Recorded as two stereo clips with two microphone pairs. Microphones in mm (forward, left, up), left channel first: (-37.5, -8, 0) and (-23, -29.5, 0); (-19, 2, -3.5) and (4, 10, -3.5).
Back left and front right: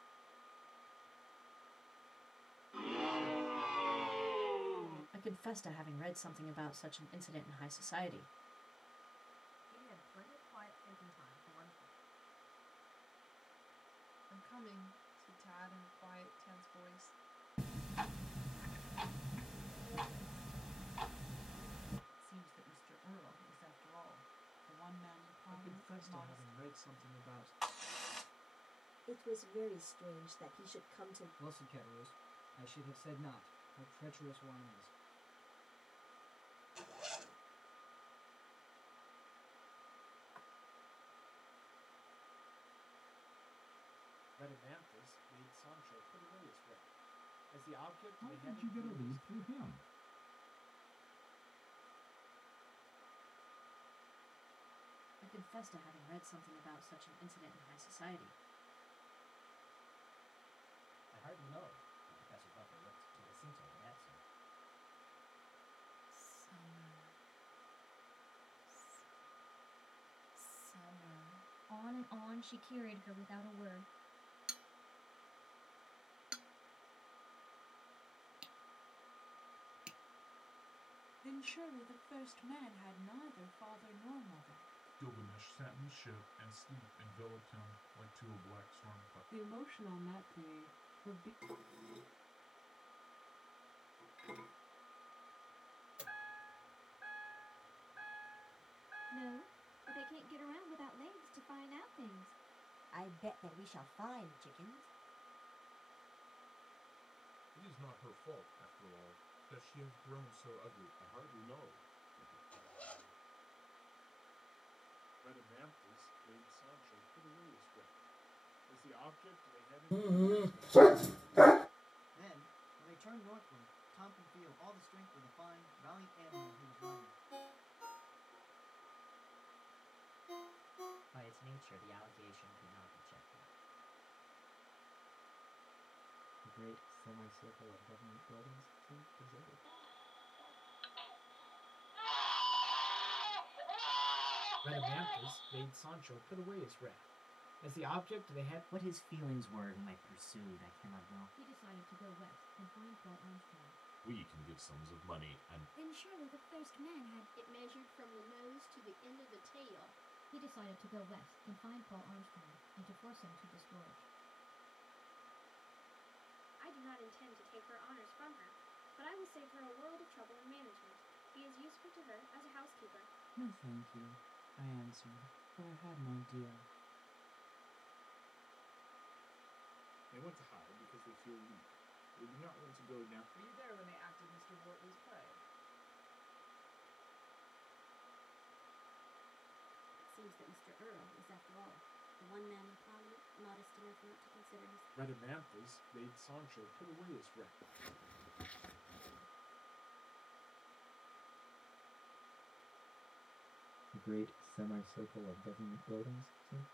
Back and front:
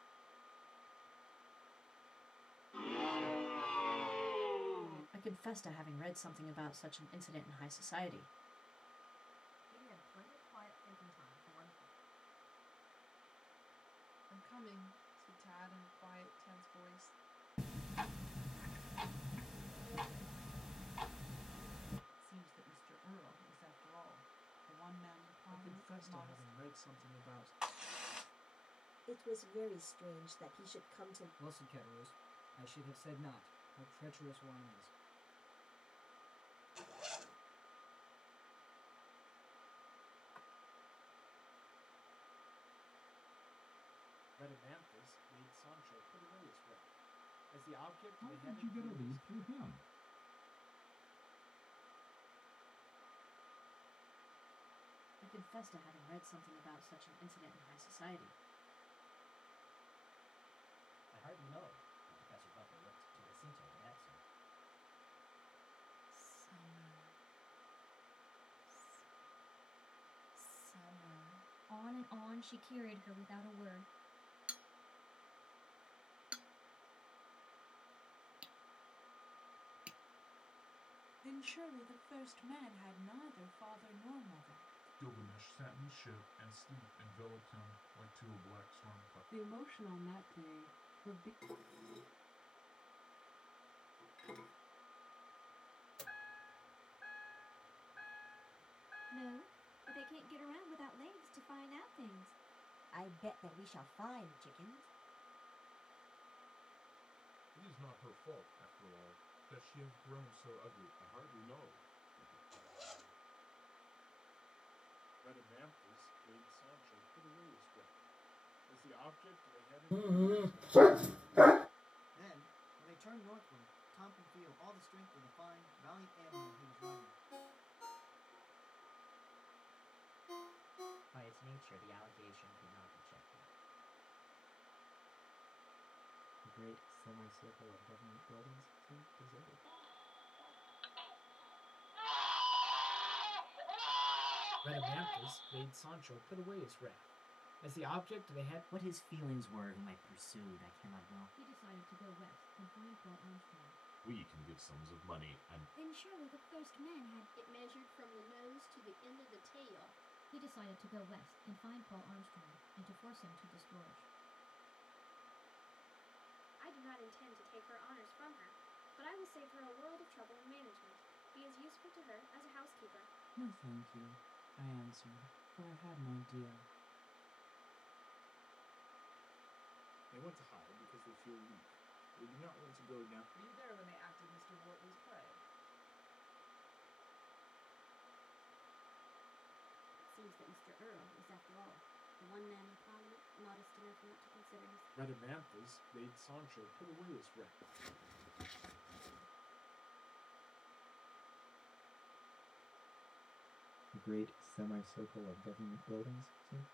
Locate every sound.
2.7 s a scream: 115° right, 2.5 m; by 5.0 s 165° right, 1.1 m
5.1 s a woman speaking: 170° left, 1.1 m
9.7 s a woman speaking: 135° right, 2.5 m
14.3 s a woman speaking: 175° left, 1.1 m
17.6 s ticking: 25° right, 1.3 m
22.1 s a woman speaking: 10° left, 1.0 m
25.5 s a woman speaking: 95° right, 1.6 m
27.6 s a crack: 40° left, 1.9 m
29.1 s a woman speaking: 90° right, 2.5 m
31.4 s a man speaking: 115° left, 1.6 m
36.8 s a zipper: 10° right, 0.5 m
40.4 s footsteps: 95° right, 2.5 m
44.4 s a man speaking: 170° left, 1.0 m
48.2 s a man speaking: 25° left, 2 m
55.2 s a woman speaking: 120° right, 1.7 m
61.1 s a man speaking: 155° right, 1.6 m
66.1 s whispering: 145° right, 1.0 m
71.7 s a woman speaking: 40° right, 1.2 m
74.5 s a bell: 10° right, 0.8 m
81.2 s a woman speaking: 95° left, 1.1 m
85.0 s a man speaking: 120° right, 3 m
89.3 s a woman speaking: 125° right, 1.6 m
91.4 s dishes clattering: 100° right, 1.9 m
96.0 s a chime: 90° right, 2.5 m
99.1 s a woman speaking: 60° right, 1.7 m
102.9 s a woman speaking: 115° right, 1.4 m
107.5 s a man speaking: 20° left, 1.6 m
111.0 s a man speaking: 55° right, 1.3 m
112.5 s a zipper: 105° left, 1.1 m
115.2 s a man speaking: 115° right, 2.5 m
119.9 s a dog barking: 50° left, 0.7 m
122.2 s a man speaking: 85° right, 1.9 m
126.3 s a ringtone: 100° right, 2.5 m
131.1 s a man speaking: 145° right, 2 m
136.4 s a man speaking: 140° left, 1.2 m
139.7 s a baby crying: 65° left, 0.8 m
144.6 s a man speaking: 75° right, 1.9 m
148.7 s a man speaking: 65° right, 1.1 m
151.4 s a woman speaking: 135° right, 2.5 m
154.0 s a man speaking: 20° left, 1.7 m
155.8 s a woman speaking: 125° right, 2.5 m
157.4 s a woman speaking: 90° right, 3 m
160.3 s a woman speaking: 75° right, 2.5 m
166.6 s a woman speaking: 85° right, 2.5 m
173.4 s a woman speaking: 40° right, 1.0 m
180.1 s a man speaking: 95° right, 2.5 m
183.3 s a woman speaking: 85° right, 3 m
190.0 s a woman speaking: 130° right, 2.5 m
195.0 s a man speaking: 145° left, 1.1 m
197.6 s scissors: 140° left, 0.8 m
203.9 s a man speaking: 75° right, 2 m